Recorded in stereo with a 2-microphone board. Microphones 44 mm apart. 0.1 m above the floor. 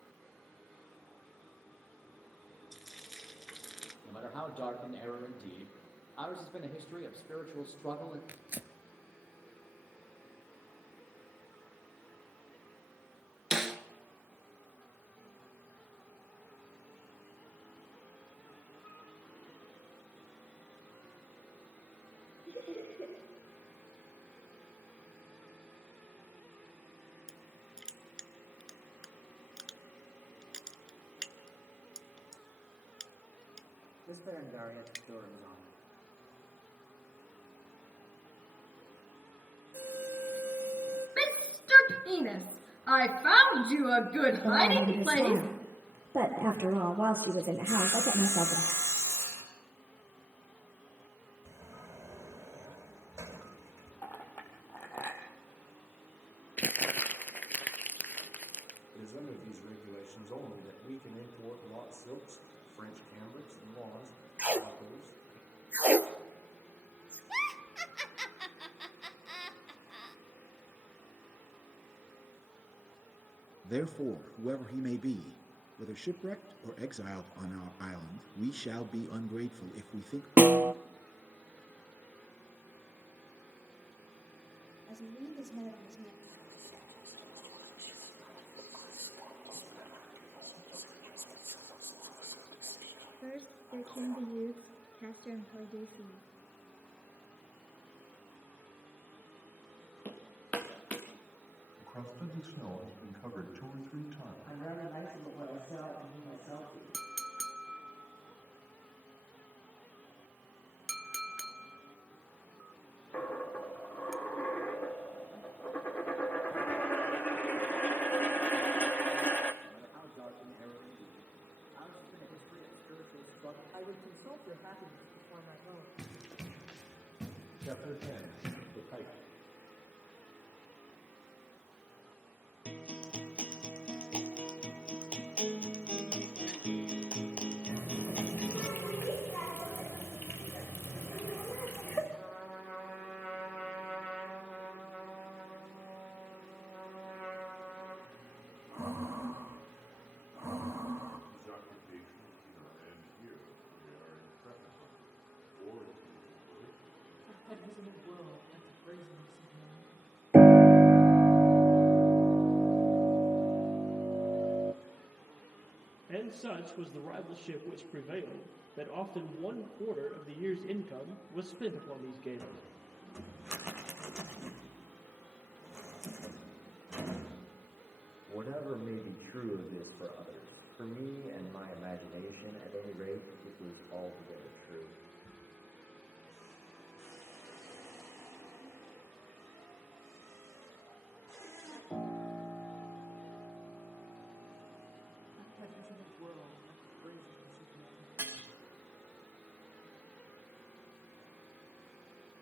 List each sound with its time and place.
2.7 s frying: centre (ahead or behind), 1.0 m
4.0 s a man speaking: 25° left (ahead or behind), 4 m
8.3 s tearing paper: 45° right (ahead or behind), 0.6 m
13.5 s a snare drum: 10° right (ahead or behind), 1.1 m
18.8 s a flute: 45° left (ahead or behind), 4.5 m
22.5 s laughter: 35° left (ahead or behind), 5 m
27.3 s crushing: 15° left (ahead or behind), 0.7 m
34.1 s a man speaking: 70° right (ahead or behind), 3.5 m
39.7 s an alarm: 40° right (ahead or behind), 4 m
41.2 s a shout: 25° left (ahead or behind), 1.5 m
44.4 s a woman speaking: 55° right (ahead or behind), 2 m
47.6 s sawing: 65° left (ahead or behind), 5.5 m
51.5 s a sliding door: 85° right, 6 m
54.0 s a clink: 45° left (ahead or behind), 2.5 m
56.6 s crumpling: 35° left (ahead or behind), 0.6 m
58.9 s a man speaking: 75° left (ahead or behind), 5.5 m
64.4 s tape being pulled: 30° right (ahead or behind), 0.9 m
67.3 s a giggle: 5° left (ahead or behind), 0.6 m
73.6 s a man speaking: 10° left (ahead or behind), 1.1 m
80.4 s a snare drum: 40° right (ahead or behind), 0.5 m
84.9 s a woman speaking: centre (ahead or behind), 4.5 m
86.2 s whispering: 55° right (ahead or behind), 4 m
93.2 s a woman speaking: 25° right (ahead or behind), 1.4 m
100.0 s hammering: 30° left (ahead or behind), 3 m
101.8 s a man speaking: 15° right (ahead or behind), 9 m
104.4 s a woman speaking: 80° left, 10 m
106.9 s a clink: 5° right (ahead or behind), 0.8 m
113.1 s a dropped coin: 40° left (ahead or behind), 1.6 m
119.6 s a man speaking: 35° right (ahead or behind), 5.5 m
123.7 s a woman speaking: 55° right (ahead or behind), 3.5 m
126.0 s running footsteps: 5° left (ahead or behind), 5.5 m
127.7 s a man speaking: 15° left (ahead or behind), 4 m
132.7 s a guitar: 25° left (ahead or behind), 1.2 m
137.7 s a running tap: 45° left (ahead or behind), 6 m
142.1 s a trumpet: 35° left (ahead or behind), 8 m
148.1 s breathing: 65° right (ahead or behind), 4.5 m
151.3 s a man speaking: 70° left (ahead or behind), 6.5 m
157.3 s a woman speaking: centre (ahead or behind), 4 m
160.3 s a piano: 55° right (ahead or behind), 0.6 m
166.1 s a man speaking: 10° right (ahead or behind), 2 m
172.4 s a cupboard door: 15° right (ahead or behind), 5.5 m
178.3 s a man speaking: 45° right (ahead or behind), 5 m
185.2 s a squeak: 80° left, 5.5 m
191.9 s a piano: 60° left (ahead or behind), 4 m
195.4 s a woman speaking: 70° right (ahead or behind), 4.5 m
198.2 s dishes clattering: 45° right (ahead or behind), 5 m